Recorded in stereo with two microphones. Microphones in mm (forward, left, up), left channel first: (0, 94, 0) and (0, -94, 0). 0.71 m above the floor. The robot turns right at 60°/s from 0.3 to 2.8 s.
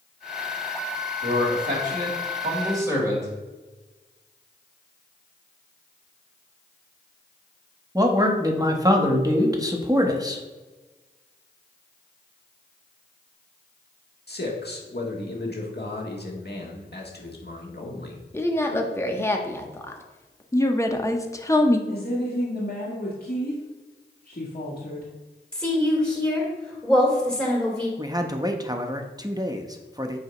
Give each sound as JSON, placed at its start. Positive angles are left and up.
{"t": 1.2, "sound": "a man speaking", "azimuth_deg": -110, "distance_m": 2.5}
{"t": 8.0, "sound": "a man speaking", "side_deg": -20, "distance_m": 0.9}
{"t": 14.3, "sound": "a man speaking", "side_deg": 60, "distance_m": 1.4}
{"t": 18.3, "sound": "a woman speaking", "side_deg": 15, "distance_m": 0.8}
{"t": 20.5, "sound": "a woman speaking", "side_deg": 15, "distance_m": 0.7}
{"t": 21.9, "sound": "a woman speaking", "side_deg": 55, "distance_m": 1.7}
{"t": 25.5, "sound": "a woman speaking", "side_deg": 5, "distance_m": 2.0}
{"t": 28.0, "sound": "a man speaking", "side_deg": -20, "distance_m": 0.5}